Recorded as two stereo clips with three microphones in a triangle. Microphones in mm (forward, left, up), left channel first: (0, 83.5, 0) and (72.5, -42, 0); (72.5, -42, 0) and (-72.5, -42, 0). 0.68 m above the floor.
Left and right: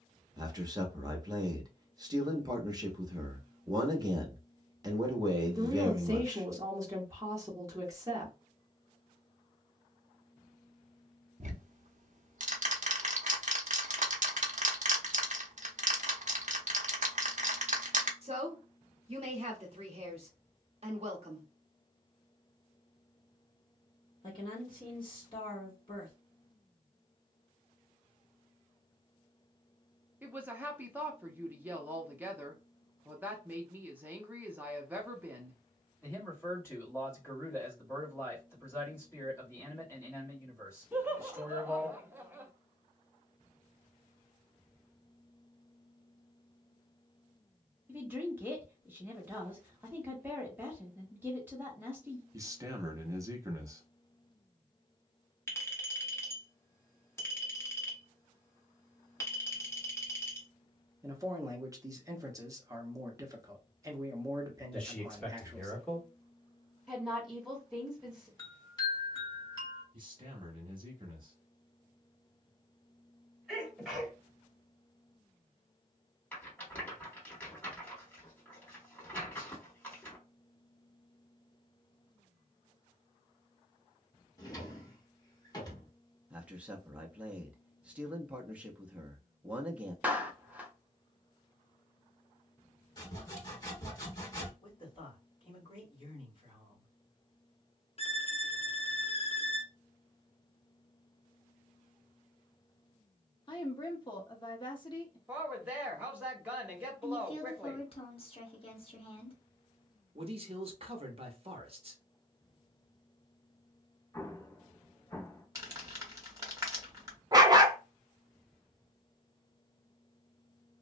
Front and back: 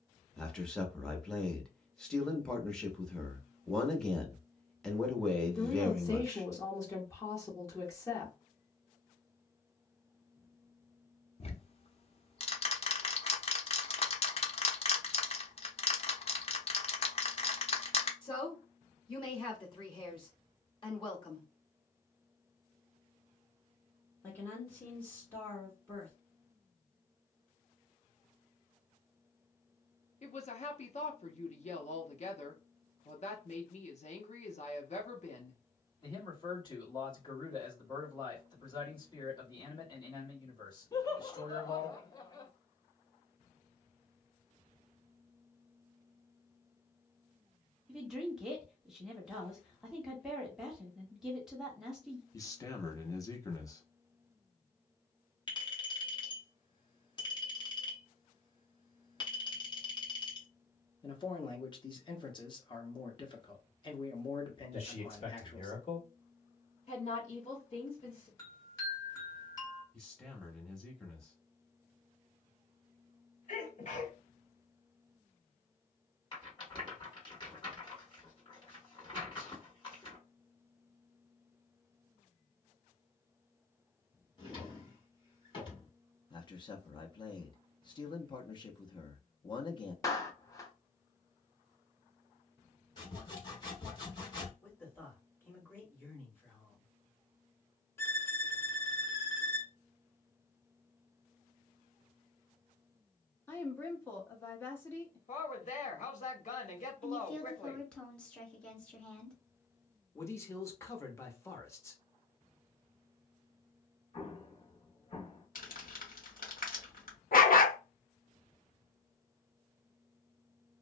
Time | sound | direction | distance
0.4 | a man speaking | 80° right | 0.7 m
5.5 | a woman speaking | 35° right | 0.9 m
11.4 | ticking | 40° right | 0.6 m
18.2 | a woman speaking | 45° right | 0.9 m
24.2 | a woman speaking | 75° left | 1.2 m
30.2 | a woman speaking | 15° left | 0.8 m
36.0 | a man speaking | 50° left | 1.6 m
40.9 | laughter | straight ahead | 0.5 m
47.9 | a woman speaking | 100° right | 1.1 m
52.3 | a man speaking | 30° right | 0.6 m
55.5 | a clink | 50° left | 1.0 m
61.0 | a man speaking | 10° right | 0.8 m
64.7 | a man speaking | 35° left | 1.4 m
66.9 | a woman speaking | 25° left | 1.5 m
68.4 | a chime | 65° left | 1.7 m
69.9 | a man speaking | 85° right | 0.8 m
73.5 | a sneeze | 25° left | 1.6 m
76.3 | a rattle | 45° left | 1.9 m
84.4 | a drawer | 55° left | 1.2 m
86.3 | a man speaking | 15° left | 0.6 m
90.0 | a clap | 5° left | 0.6 m
93.0 | sawing | 55° left | 1.3 m
94.6 | a man speaking | 70° left | 1.6 m
98.0 | a violin | 70° left | 0.6 m
103.5 | a woman speaking | 70° left | 0.8 m
105.3 | a woman speaking | 20° left | 1.3 m
107.0 | a woman speaking | 80° left | 1.0 m
110.2 | a man speaking | 65° right | 0.7 m
114.1 | an explosion | 50° left | 0.5 m
115.5 | crumpling | 10° left | 1.1 m
117.3 | a dog barking | 5° left | 0.5 m